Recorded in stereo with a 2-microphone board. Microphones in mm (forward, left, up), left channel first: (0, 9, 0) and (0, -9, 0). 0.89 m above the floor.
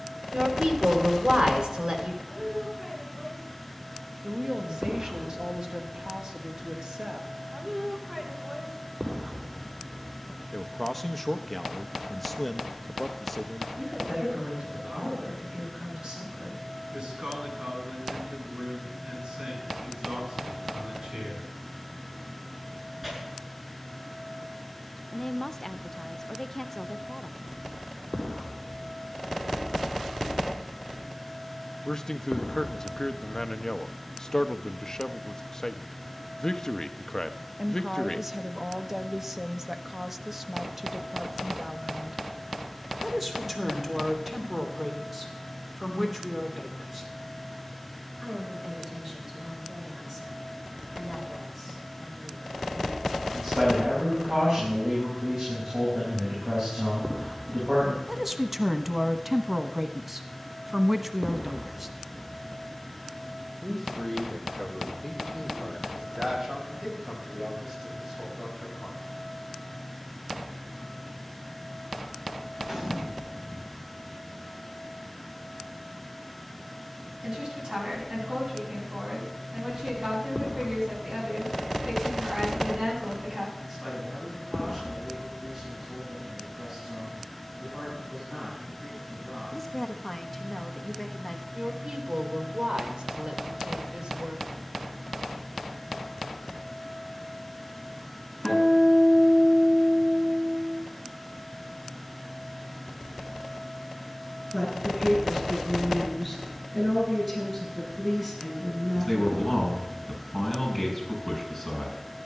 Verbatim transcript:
Your people were wise to let you... The realization was almost impossible to accept. They were crossing a short gallery when Slim abruptly signaled, "You had better go into the parlor if you'll come to supper." The Scarlet Goblin entered the room and sank exhausted on a chair. And they must advertise, or they can't sell their product. Bursting through the curtains appeared the man in yellow, startled and disheveled with excitement. "Victory!" he cried. And "Victory!" Pride is head of all deadly sins that cause the smite to depart from Galahad. Let us return to our temporal greatness, from which we are digressed. I only paid attention to one thing, myself, and that was you. In spite of every precaution, the labor policeman told them in a depressed tone, the department... Let us return to our temporal greatness, from which we are digressed. We three had covered eighteen hundred to dash off and did come to the office to consult Doctor Hunt. Interest retired, and poetry came forward, and when she had gone through the figures like the others, fixing her eyes on the damsel at the cap. In spite of every precaution, the labor policeman told them in a depressed tone, the department was not free from the rock. It is gratifying to know that you recognize your people were wise to let you take this work. But the papers gave no news, and all the attempts of the police ended in nothing. They were blown. The final gates were pushed aside.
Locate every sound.
0.3 s a woman speaking: 80° right, 3.5 m
2.2 s a woman speaking: centre (ahead or behind), 7.5 m
4.2 s a woman speaking: 45° right (ahead or behind), 2.5 m
7.5 s a woman speaking: 20° right (ahead or behind), 3.5 m
10.5 s a man speaking: 15° left (ahead or behind), 0.6 m
13.8 s a woman speaking: 75° right (ahead or behind), 8.5 m
16.9 s a man speaking: 80° right, 7.5 m
23.0 s tearing paper: 15° right (ahead or behind), 9.5 m
25.1 s a woman speaking: 10° left (ahead or behind), 0.5 m
31.9 s a man speaking: 35° left (ahead or behind), 0.6 m
37.6 s a woman speaking: 15° right (ahead or behind), 0.9 m
43.0 s a woman speaking: 5° right (ahead or behind), 3 m
48.2 s a woman speaking: 15° right (ahead or behind), 4.5 m
53.3 s a man speaking: 45° right (ahead or behind), 6 m
58.1 s a woman speaking: 20° right (ahead or behind), 1.1 m
63.6 s a man speaking: centre (ahead or behind), 3 m
65.9 s a man speaking: 40° right (ahead or behind), 5 m
72.6 s a gunshot: 20° right (ahead or behind), 2.5 m
77.2 s a woman speaking: 55° right (ahead or behind), 8 m
83.6 s a man speaking: 20° right (ahead or behind), 8.5 m
89.5 s a woman speaking: 10° left (ahead or behind), 1.2 m
91.5 s a woman speaking: 80° right, 2.5 m
98.4 s a guitar: 15° right (ahead or behind), 6 m
104.5 s a woman speaking: centre (ahead or behind), 9 m
109.0 s a man speaking: 5° left (ahead or behind), 6 m